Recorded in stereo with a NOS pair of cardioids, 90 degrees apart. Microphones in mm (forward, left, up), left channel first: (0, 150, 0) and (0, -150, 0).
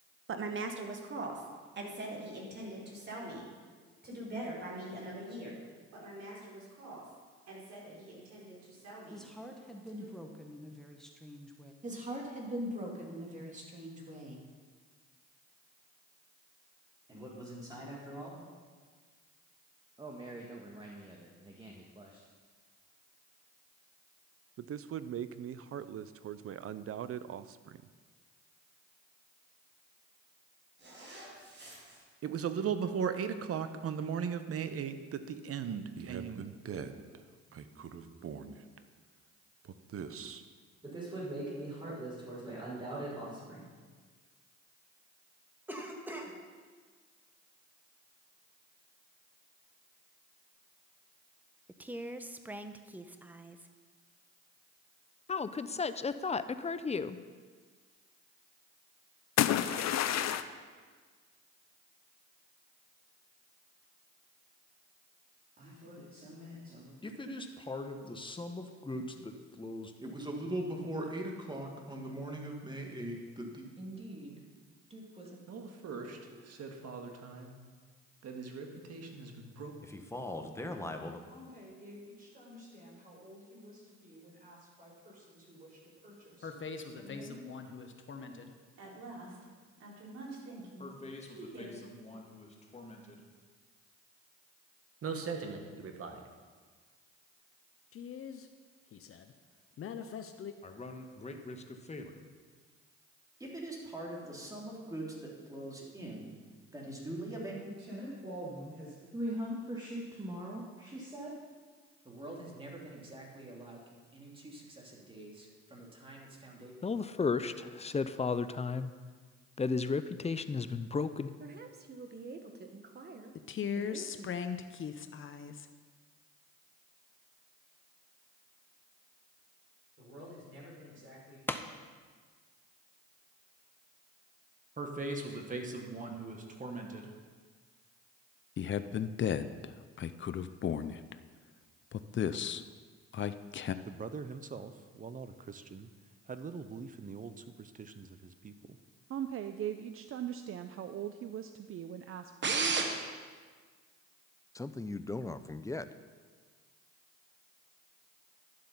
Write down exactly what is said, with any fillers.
But my master was cross, and said that he intended to sell me, to do better by me another year. But my master was cross, and said that he intended to sell me. His heart had been broken in a very strange way. His heart had been broken in a very strange way. And what was inside after all? Oh, Mary, don't remind me of it. And again, he flushed. But this would make me heartless towards my undoubted offspring. It was a little before eight o'clock on the morning of May eighth that the end came. He had been dead. I could have borne it. But this... But this would make me heartless towards my undoubted offspring. The tears sprang to Keith's eyes. How could such a thought occur to you? If it is part of the sum of goods that flows, it was a little before eight o'clock on the morning of May eighth that the... Indeed, Duke was an... Well, first, said Father Time, that his reputation has been broken. If he falls, they're liable to... Okay, you each to understand how old he was to be when asked by persons who wished to purchase. Her face was the face of one who is tormented. At last, after much thinking... Her face was the face of one who is tormented. Most certainly, he replied. She is, he said, manifestly... I run great risk of failing. If it is part of the sum of goods that flows in, that is duly abated... Lieutenant Walden has... Do we hunt for sheep tomorrow, she said? The world has never been exactly alike in any two successive days from the time its foundation... Well, the first, said Father Time, that his reputation has been broken. Perhaps you will be able to inquire. The tears sprang to Keith's eyes. The world has never been exactly... Her face was the face of one who is tormented. He had been dead, I could have borne it. But this, I can't... The brother himself, while not a Christian, had little belief in the old superstitions of his people. Pompey gave each to understand how old he was to be when asked... Something you don't often get.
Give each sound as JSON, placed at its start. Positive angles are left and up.
{"t": 0.3, "sound": "a woman speaking", "azimuth_deg": -50, "distance_m": 1.2}
{"t": 5.9, "sound": "a woman speaking", "azimuth_deg": -65, "distance_m": 5.5}
{"t": 9.1, "sound": "a woman speaking", "azimuth_deg": 0, "distance_m": 1.1}
{"t": 11.8, "sound": "a woman speaking", "azimuth_deg": -25, "distance_m": 3.0}
{"t": 17.1, "sound": "a man speaking", "azimuth_deg": -15, "distance_m": 5.0}
{"t": 20.0, "sound": "a man speaking", "azimuth_deg": -20, "distance_m": 1.4}
{"t": 24.6, "sound": "a man speaking", "azimuth_deg": -55, "distance_m": 0.6}
{"t": 30.8, "sound": "a zipper", "azimuth_deg": -40, "distance_m": 5.5}
{"t": 32.2, "sound": "a man speaking", "azimuth_deg": -60, "distance_m": 0.9}
{"t": 36.0, "sound": "a man speaking", "azimuth_deg": -50, "distance_m": 1.0}
{"t": 40.8, "sound": "a man speaking", "azimuth_deg": -15, "distance_m": 5.5}
{"t": 45.7, "sound": "a cough", "azimuth_deg": -5, "distance_m": 2.5}
{"t": 51.7, "sound": "a woman speaking", "azimuth_deg": -5, "distance_m": 0.9}
{"t": 55.3, "sound": "a woman speaking", "azimuth_deg": 25, "distance_m": 0.5}
{"t": 59.4, "sound": "a splash", "azimuth_deg": 65, "distance_m": 0.6}
{"t": 65.6, "sound": "a man speaking", "azimuth_deg": -30, "distance_m": 3.5}
{"t": 67.0, "sound": "a man speaking", "azimuth_deg": 15, "distance_m": 1.0}
{"t": 70.0, "sound": "a man speaking", "azimuth_deg": -15, "distance_m": 2.0}
{"t": 73.8, "sound": "a woman speaking", "azimuth_deg": -20, "distance_m": 2.5}
{"t": 75.5, "sound": "a man speaking", "azimuth_deg": -65, "distance_m": 1.9}
{"t": 79.8, "sound": "a man speaking", "azimuth_deg": 10, "distance_m": 1.2}
{"t": 81.3, "sound": "a woman speaking", "azimuth_deg": -30, "distance_m": 4.5}
{"t": 86.4, "sound": "a man speaking", "azimuth_deg": 45, "distance_m": 1.3}
{"t": 88.8, "sound": "a woman speaking", "azimuth_deg": -65, "distance_m": 4.5}
{"t": 90.8, "sound": "a man speaking", "azimuth_deg": 25, "distance_m": 2.5}
{"t": 95.0, "sound": "a man speaking", "azimuth_deg": -55, "distance_m": 1.7}
{"t": 97.9, "sound": "a man speaking", "azimuth_deg": 55, "distance_m": 0.7}
{"t": 100.6, "sound": "a man speaking", "azimuth_deg": 25, "distance_m": 1.2}
{"t": 103.4, "sound": "a man speaking", "azimuth_deg": -10, "distance_m": 3.0}
{"t": 107.6, "sound": "a woman speaking", "azimuth_deg": -40, "distance_m": 5.0}
{"t": 109.1, "sound": "a woman speaking", "azimuth_deg": -15, "distance_m": 2.0}
{"t": 112.0, "sound": "a man speaking", "azimuth_deg": -20, "distance_m": 3.0}
{"t": 116.8, "sound": "a man speaking", "azimuth_deg": 25, "distance_m": 0.6}
{"t": 121.4, "sound": "a woman speaking", "azimuth_deg": -35, "distance_m": 1.4}
{"t": 123.3, "sound": "a woman speaking", "azimuth_deg": 45, "distance_m": 0.8}
{"t": 130.0, "sound": "a man speaking", "azimuth_deg": -45, "distance_m": 6.0}
{"t": 131.5, "sound": "a pop", "azimuth_deg": 5, "distance_m": 0.6}
{"t": 134.8, "sound": "a man speaking", "azimuth_deg": -30, "distance_m": 1.4}
{"t": 138.6, "sound": "a man speaking", "azimuth_deg": 45, "distance_m": 0.6}
{"t": 143.8, "sound": "a man speaking", "azimuth_deg": -30, "distance_m": 0.8}
{"t": 149.1, "sound": "a woman speaking", "azimuth_deg": -55, "distance_m": 0.5}
{"t": 152.4, "sound": "a drill", "azimuth_deg": -40, "distance_m": 1.3}
{"t": 154.6, "sound": "a man speaking", "azimuth_deg": 10, "distance_m": 0.5}